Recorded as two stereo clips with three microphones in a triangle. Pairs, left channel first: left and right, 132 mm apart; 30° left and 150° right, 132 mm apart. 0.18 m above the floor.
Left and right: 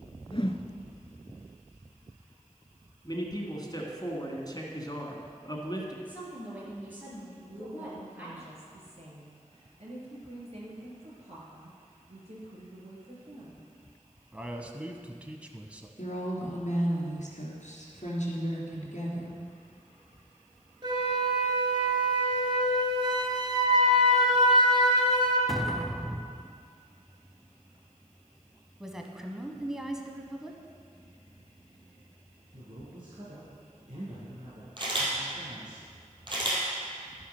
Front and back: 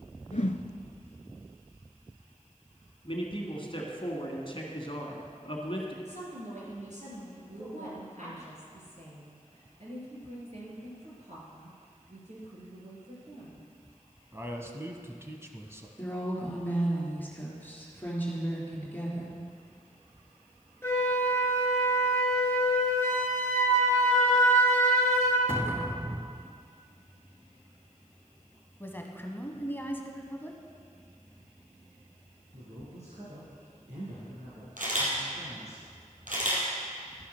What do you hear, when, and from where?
0.3 s a whoosh: 45° left, 0.6 m
3.0 s a man speaking: 45° left, 1.6 m
6.0 s a woman speaking: 165° right, 4 m
7.5 s a woman speaking: 125° right, 3.5 m
14.3 s a man speaking: 150° right, 1.0 m
16.0 s a woman speaking: 105° left, 3 m
20.8 s a flute: 40° right, 1.7 m
25.5 s an explosion: 175° left, 0.5 m
28.8 s a woman speaking: 10° right, 1.1 m
32.5 s a man speaking: 130° right, 3 m
34.8 s a camera shutter: 140° right, 3.5 m